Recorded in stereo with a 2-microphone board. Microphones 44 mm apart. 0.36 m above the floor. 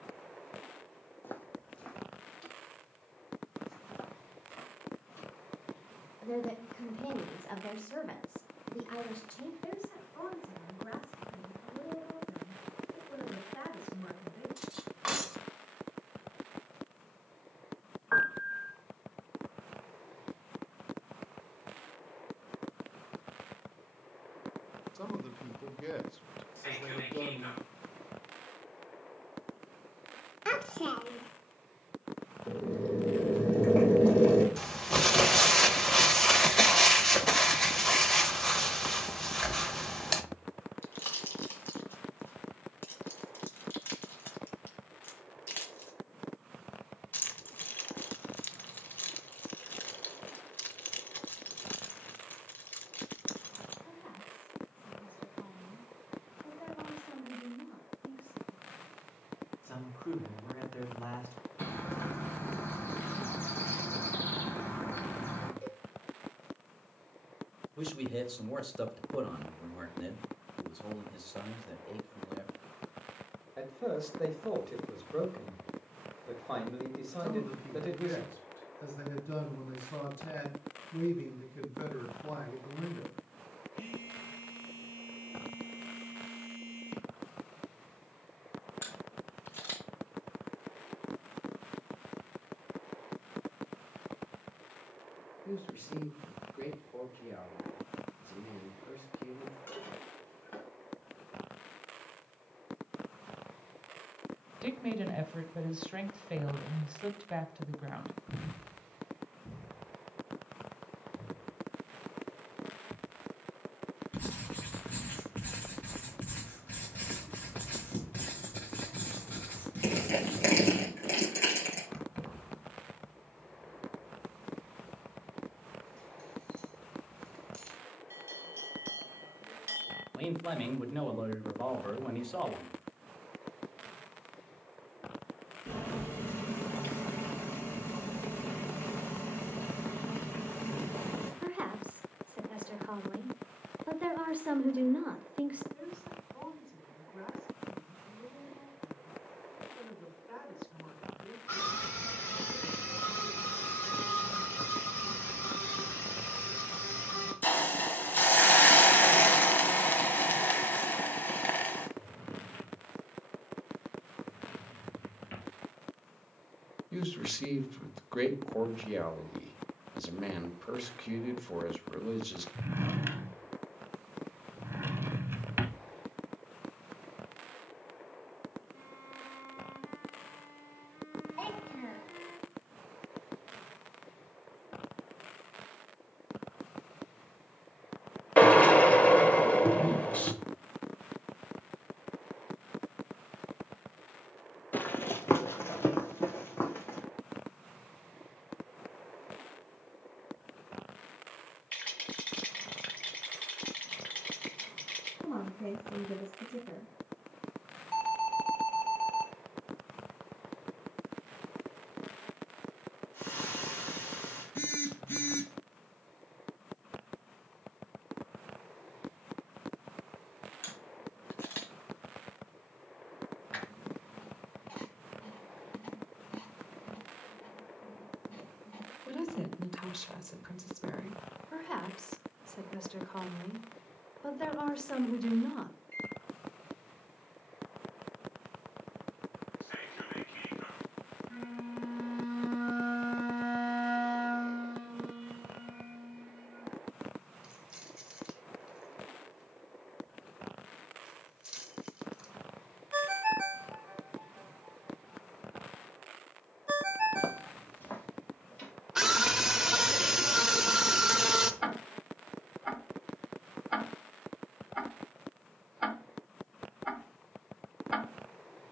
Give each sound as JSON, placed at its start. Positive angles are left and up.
{"t": 1.2, "sound": "footsteps", "side_deg": 50, "distance_m": 0.6}
{"t": 3.9, "sound": "footsteps", "side_deg": 50, "distance_m": 1.0}
{"t": 6.2, "sound": "a woman speaking", "side_deg": 30, "distance_m": 1.5}
{"t": 9.6, "sound": "a woman speaking", "side_deg": 65, "distance_m": 4.0}
{"t": 14.6, "sound": "cutlery clinking", "side_deg": -10, "distance_m": 0.9}
{"t": 18.1, "sound": "a piano", "side_deg": -25, "distance_m": 0.7}
{"t": 24.9, "sound": "a man speaking", "side_deg": 5, "distance_m": 0.9}
{"t": 26.6, "sound": "whispering", "side_deg": 60, "distance_m": 3.5}
{"t": 30.4, "sound": "a child speaking", "side_deg": 20, "distance_m": 0.5}
{"t": 32.5, "sound": "boiling", "side_deg": 35, "distance_m": 3.0}
{"t": 34.6, "sound": "crumpling", "side_deg": 10, "distance_m": 0.8}
{"t": 40.8, "sound": "a pop", "side_deg": 55, "distance_m": 1.5}
{"t": 47.1, "sound": "keys jangling", "side_deg": 45, "distance_m": 0.7}
{"t": 53.9, "sound": "a woman speaking", "side_deg": 45, "distance_m": 3.0}
{"t": 59.6, "sound": "a man speaking", "side_deg": 60, "distance_m": 3.0}
{"t": 61.6, "sound": "a bird", "side_deg": 60, "distance_m": 1.7}
{"t": 65.6, "sound": "a cowbell", "side_deg": 40, "distance_m": 2.0}
{"t": 67.8, "sound": "a man speaking", "side_deg": 5, "distance_m": 1.7}
{"t": 73.6, "sound": "a man speaking", "side_deg": 5, "distance_m": 1.2}
{"t": 77.2, "sound": "a man speaking", "side_deg": 65, "distance_m": 4.5}
{"t": 83.8, "sound": "a phone buzzing", "side_deg": 60, "distance_m": 4.5}
{"t": 88.8, "sound": "a camera shutter", "side_deg": 60, "distance_m": 4.0}
{"t": 95.5, "sound": "a man speaking", "side_deg": 55, "distance_m": 4.0}
{"t": 99.7, "sound": "dishes clattering", "side_deg": 50, "distance_m": 3.0}
{"t": 104.6, "sound": "a woman speaking", "side_deg": -25, "distance_m": 1.2}
{"t": 108.3, "sound": "breathing", "side_deg": 40, "distance_m": 0.6}
{"t": 114.1, "sound": "writing", "side_deg": 45, "distance_m": 2.5}
{"t": 119.8, "sound": "crushing", "side_deg": 80, "distance_m": 3.0}
{"t": 121.9, "sound": "keys jangling", "side_deg": 25, "distance_m": 1.6}
{"t": 128.1, "sound": "a bell", "side_deg": -80, "distance_m": 0.8}
{"t": 130.2, "sound": "a man speaking", "side_deg": 10, "distance_m": 1.5}
{"t": 135.7, "sound": "boiling", "side_deg": 65, "distance_m": 3.5}
{"t": 141.4, "sound": "a woman speaking", "side_deg": -35, "distance_m": 1.0}
{"t": 145.7, "sound": "a woman speaking", "side_deg": 20, "distance_m": 3.0}
{"t": 151.5, "sound": "a scream", "side_deg": 75, "distance_m": 3.5}
{"t": 157.4, "sound": "a hiss", "side_deg": 50, "distance_m": 0.8}
{"t": 162.0, "sound": "a drawer", "side_deg": 60, "distance_m": 2.0}
{"t": 166.9, "sound": "a man speaking", "side_deg": 0, "distance_m": 1.1}
{"t": 172.6, "sound": "a drawer", "side_deg": -70, "distance_m": 0.8}
{"t": 178.7, "sound": "a violin", "side_deg": 60, "distance_m": 4.5}
{"t": 181.4, "sound": "a child speaking", "side_deg": 35, "distance_m": 1.3}
{"t": 188.4, "sound": "a drill", "side_deg": 35, "distance_m": 0.8}
{"t": 194.7, "sound": "running footsteps", "side_deg": 45, "distance_m": 0.5}
{"t": 201.7, "sound": "a rattle", "side_deg": 30, "distance_m": 1.8}
{"t": 205.2, "sound": "a woman speaking", "side_deg": 60, "distance_m": 3.5}
{"t": 207.9, "sound": "an alarm", "side_deg": 20, "distance_m": 1.3}
{"t": 213.1, "sound": "frying", "side_deg": 60, "distance_m": 3.5}
{"t": 214.6, "sound": "a phone buzzing", "side_deg": 60, "distance_m": 1.1}
{"t": 220.6, "sound": "a camera shutter", "side_deg": 65, "distance_m": 2.0}
{"t": 223.5, "sound": "a squeak", "side_deg": 35, "distance_m": 2.0}
{"t": 229.1, "sound": "a woman speaking", "side_deg": -5, "distance_m": 1.7}
{"t": 231.5, "sound": "a woman speaking", "side_deg": 15, "distance_m": 0.9}
{"t": 235.9, "sound": "a microwave", "side_deg": 45, "distance_m": 1.5}
{"t": 239.6, "sound": "whispering", "side_deg": 50, "distance_m": 3.0}
{"t": 241.3, "sound": "a flute", "side_deg": 0, "distance_m": 1.5}
{"t": 247.4, "sound": "keys jangling", "side_deg": -20, "distance_m": 1.1}
{"t": 252.9, "sound": "a ringtone", "side_deg": -30, "distance_m": 0.6}
{"t": 257.1, "sound": "footsteps", "side_deg": 55, "distance_m": 0.5}
{"t": 258.9, "sound": "a scream", "side_deg": -15, "distance_m": 0.9}
{"t": 261.6, "sound": "ticking", "side_deg": -10, "distance_m": 1.1}